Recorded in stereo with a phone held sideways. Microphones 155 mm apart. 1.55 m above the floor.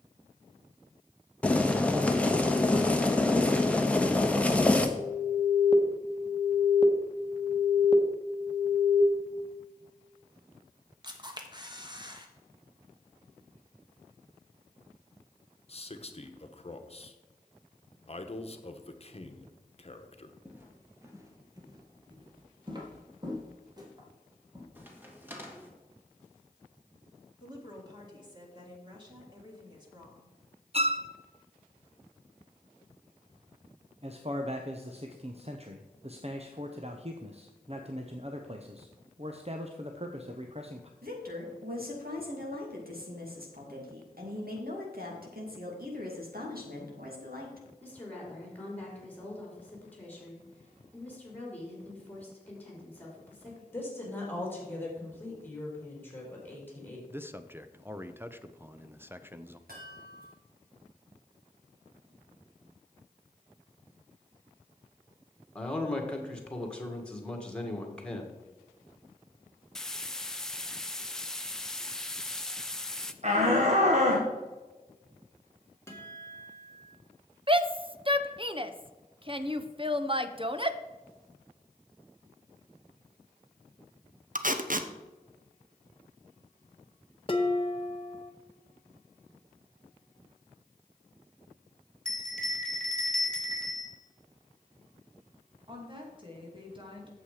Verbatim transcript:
sixty across. Idols of the King character. The Liberal Party said that in Russia everything is wrong. As far back as the sixteenth century, the Spanish forts at Alhucemas, not to mention other places, were established for the purpose of repressing. Victor was surprised and delighted to see Missus Pontellier, and he made no attempt to conceal either his astonishment or his delight. Mister Rattler had gone back to his old office at the Treasury, and Mister Roby had been forced to content himself with the secretary. This did not altogether complete the European trip of eighteen eighty. This subject, already touched upon in the sections. I honor my country's public servants as much as anyone can. Mister Penis, can you fill my donut? On that day, they dined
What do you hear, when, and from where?
1.4 s boiling: 10° left (ahead or behind), 1.0 m
5.0 s an alarm: 35° left (ahead or behind), 0.8 m
11.0 s a camera shutter: 30° right (ahead or behind), 1.2 m
15.7 s a man speaking: 40° left (ahead or behind), 1.0 m
20.4 s footsteps: 10° right (ahead or behind), 1.9 m; by 24.6 s 25° right (ahead or behind), 3.5 m
24.8 s a crack: 10° right (ahead or behind), 1.8 m
27.4 s a woman speaking: 30° right (ahead or behind), 2.5 m
30.7 s a violin: 40° right (ahead or behind), 0.9 m
34.0 s a man speaking: 45° right (ahead or behind), 0.7 m
41.0 s a woman speaking: 80° right, 2.5 m
47.8 s a woman speaking: 10° left (ahead or behind), 4 m
53.7 s a woman speaking: 15° left (ahead or behind), 3.5 m
57.1 s a man speaking: 15° right (ahead or behind), 0.6 m
59.7 s a chime: 85° right, 4.5 m
65.5 s a man speaking: 5° left (ahead or behind), 1.8 m
69.8 s frying: 5° left (ahead or behind), 0.6 m
73.2 s a shout: 50° right (ahead or behind), 1.2 m
75.9 s a guitar: 15° left (ahead or behind), 1.6 m
77.5 s a shout: 35° right (ahead or behind), 0.7 m
84.3 s tape being pulled: 60° right (ahead or behind), 0.7 m
87.3 s dishes clattering: 35° left (ahead or behind), 0.8 m
92.0 s a bell: 5° left (ahead or behind), 3 m
95.7 s a woman speaking: 35° right (ahead or behind), 2.5 m